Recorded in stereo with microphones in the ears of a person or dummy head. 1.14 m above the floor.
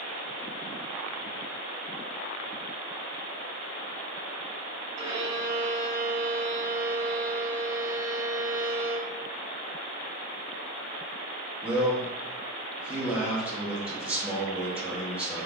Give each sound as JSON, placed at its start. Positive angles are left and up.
{"t": 5.0, "sound": "a violin", "side_deg": -35, "distance_m": 1.3}
{"t": 11.6, "sound": "a man speaking", "side_deg": -5, "distance_m": 0.6}